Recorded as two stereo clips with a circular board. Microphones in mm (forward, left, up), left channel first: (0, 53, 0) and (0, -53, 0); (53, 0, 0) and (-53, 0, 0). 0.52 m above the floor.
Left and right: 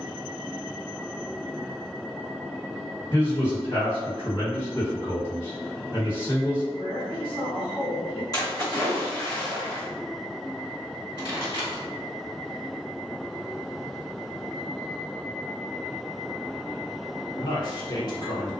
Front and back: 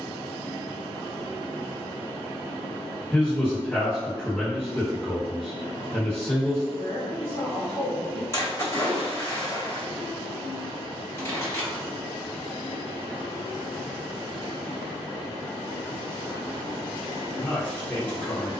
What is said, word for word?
His was a task of tremendous difficulties, and the single... Wherever you saw a hole, you... Nice skate card.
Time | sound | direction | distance
3.1 | a man speaking | 75° left | 1.6 m
6.7 | a woman speaking | 40° left | 1.5 m
8.3 | a splash | 55° left | 1.9 m
11.2 | a pop | 55° left | 1.8 m
17.3 | a man speaking | 70° left | 0.9 m